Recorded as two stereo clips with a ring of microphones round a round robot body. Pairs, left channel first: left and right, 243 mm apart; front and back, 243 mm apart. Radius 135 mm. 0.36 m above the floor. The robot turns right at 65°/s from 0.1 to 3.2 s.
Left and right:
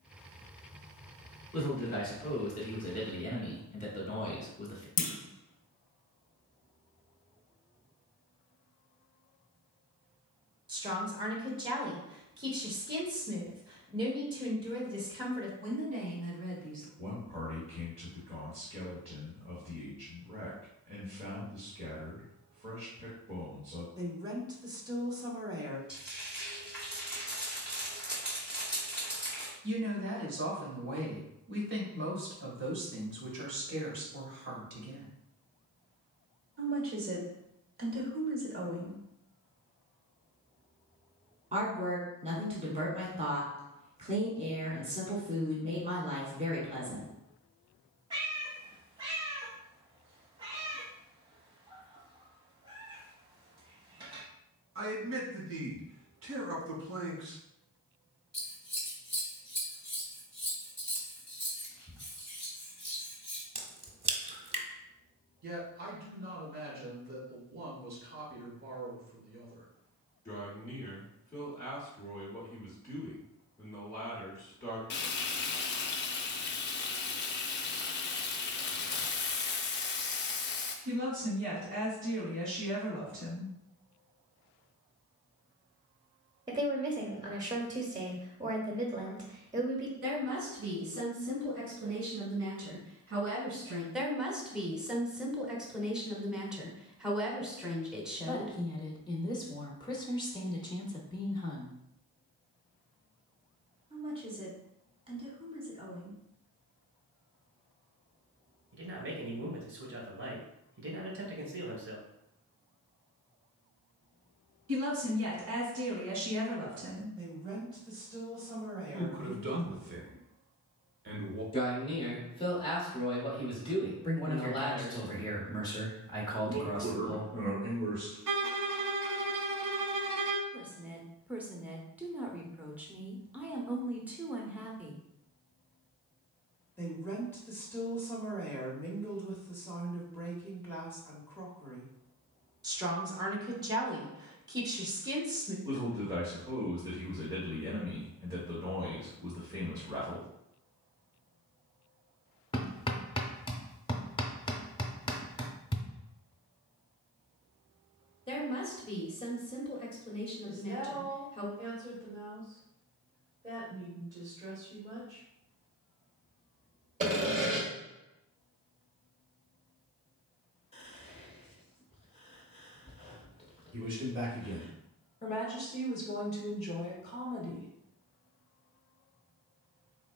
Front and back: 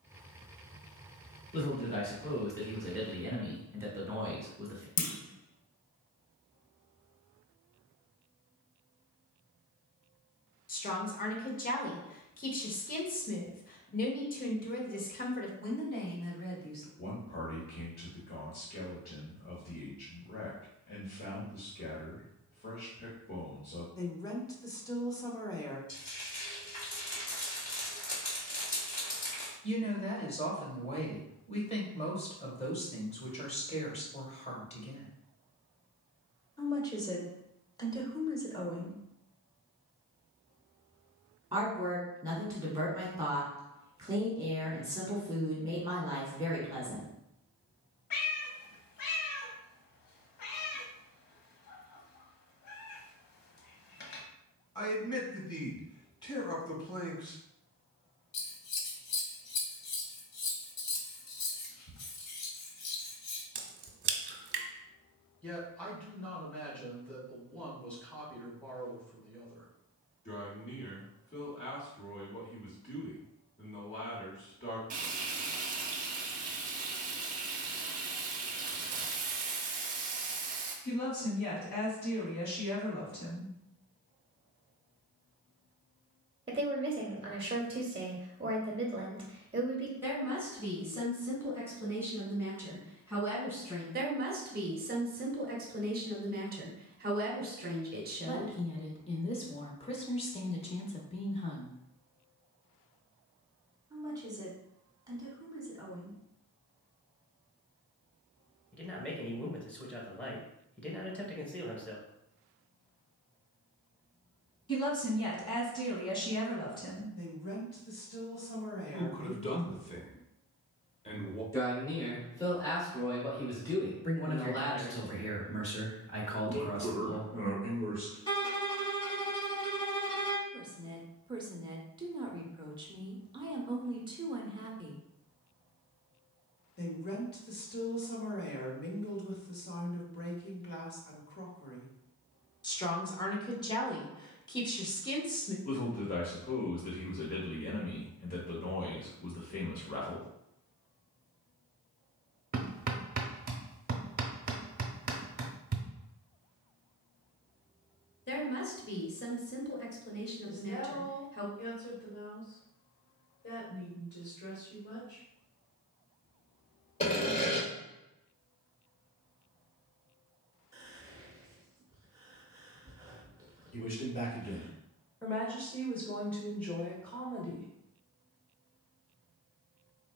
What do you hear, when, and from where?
1.5 s a man speaking: 5° left, 1.2 m; by 4.9 s 110° left, 1.2 m
5.0 s a clunk: 45° left, 0.7 m
10.7 s a woman speaking: 30° right, 1.0 m
15.6 s a woman speaking: 40° right, 1.7 m
17.0 s a man speaking: 35° right, 1.3 m
24.0 s a woman speaking: 50° right, 0.8 m
25.9 s frying: 5° right, 1.6 m
29.6 s a woman speaking: 60° right, 1.7 m
36.6 s a woman speaking: 65° right, 1.2 m
41.5 s a woman speaking: 120° right, 1.4 m
48.1 s a cat meowing: 15° right, 0.9 m
54.8 s a man speaking: 70° right, 1.9 m
58.3 s scissors: straight ahead, 1.4 m
63.5 s a crack: 150° right, 0.8 m
65.4 s a man speaking: 80° right, 1.6 m
70.2 s a man speaking: 25° left, 1.2 m
74.9 s frying: 130° left, 0.6 m
80.8 s a woman speaking: 35° right, 1.7 m
86.5 s a woman speaking: 145° right, 0.9 m
90.0 s a woman speaking: 80° right, 1.6 m
93.9 s a woman speaking: 175° right, 1.1 m
98.3 s a woman speaking: 35° left, 0.9 m
103.9 s a woman speaking: 125° right, 1.4 m
108.7 s a man speaking: 85° right, 1.7 m
114.7 s a woman speaking: 70° right, 2 m
117.2 s a woman speaking: 20° right, 1.9 m
118.9 s a man speaking: 55° right, 1.4 m
121.5 s a man speaking: 60° left, 1.5 m
124.0 s a man speaking: 30° left, 1.2 m
126.4 s a man speaking: 30° right, 1.9 m
128.3 s a violin: 70° right, 1.1 m
130.5 s a woman speaking: 160° right, 0.8 m
136.8 s a woman speaking: 10° left, 1.1 m
142.6 s a woman speaking: 40° right, 1.0 m
145.7 s a man speaking: 25° right, 1.0 m
152.5 s hammering: 150° left, 0.9 m
158.3 s a woman speaking: 30° left, 1.1 m
160.4 s a woman speaking: 20° right, 1.7 m
167.0 s sawing: 45° right, 1.8 m
170.7 s whispering: 120° left, 0.9 m
173.7 s a man speaking: 30° right, 1.8 m
175.2 s a woman speaking: 80° left, 1.2 m